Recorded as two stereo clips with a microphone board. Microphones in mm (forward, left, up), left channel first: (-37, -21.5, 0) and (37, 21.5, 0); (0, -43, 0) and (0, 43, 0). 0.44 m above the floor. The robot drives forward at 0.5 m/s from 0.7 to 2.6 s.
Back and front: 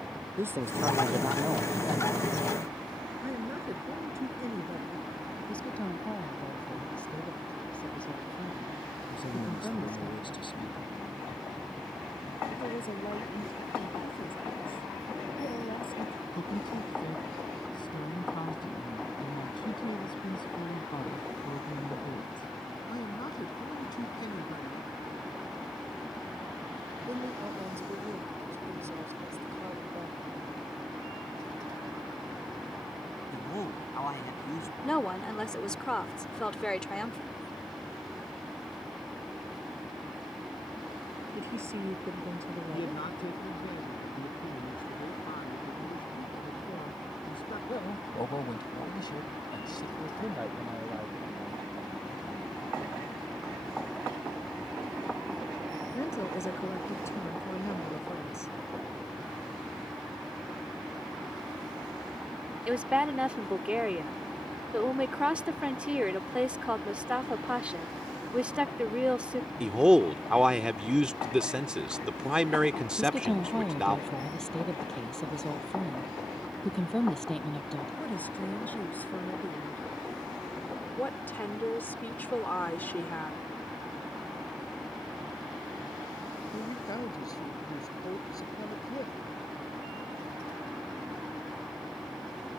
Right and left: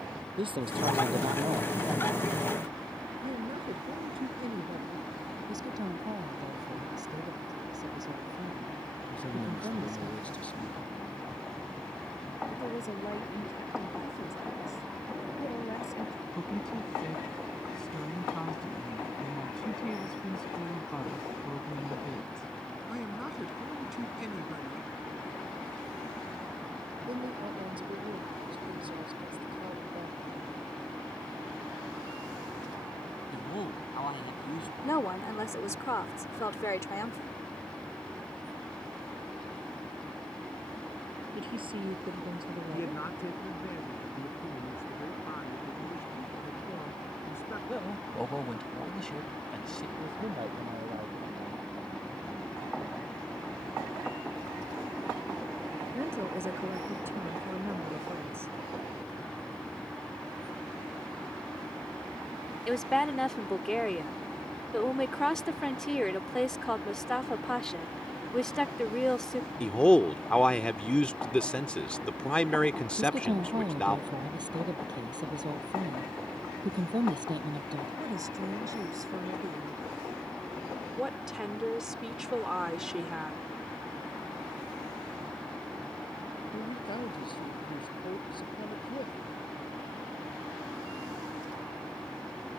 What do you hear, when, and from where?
0.4 s a man speaking: 90° left
3.2 s a man speaking: 85° left
5.5 s a woman speaking: 135° left
9.1 s a man speaking: 165° right
12.5 s a woman speaking: 140° right
16.3 s a woman speaking: 170° right
22.9 s a man speaking: 175° left
27.1 s a woman speaking: 90° left
33.3 s a man speaking: 95° right
34.8 s a woman speaking: 75° right
41.3 s a woman speaking: 85° left
42.7 s a man speaking: 150° right
47.7 s a man speaking: 170° right
50.0 s a man speaking: 105° left
55.9 s a woman speaking: 155° left
62.7 s a woman speaking: 15° right
69.6 s a man speaking: 30° right
73.0 s a woman speaking: 125° left
78.0 s a woman speaking: 140° left
81.0 s a woman speaking: 170° left
86.5 s a man speaking: 110° right